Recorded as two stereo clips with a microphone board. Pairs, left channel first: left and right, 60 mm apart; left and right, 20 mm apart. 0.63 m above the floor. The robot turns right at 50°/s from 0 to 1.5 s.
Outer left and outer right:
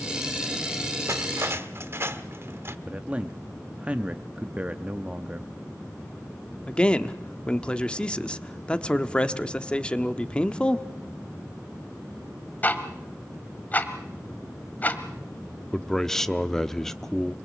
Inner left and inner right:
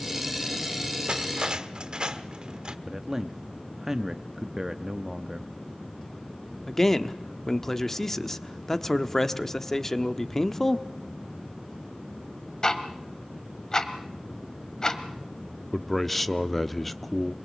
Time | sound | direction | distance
1.1 | cutlery clinking | 60° right (ahead or behind) | 1.1 m
2.9 | a man speaking | 20° right (ahead or behind) | 0.7 m
6.7 | a man speaking | 20° left (ahead or behind) | 1.0 m
12.6 | ticking | 30° left (ahead or behind) | 1.4 m
15.7 | a man speaking | 5° left (ahead or behind) | 0.8 m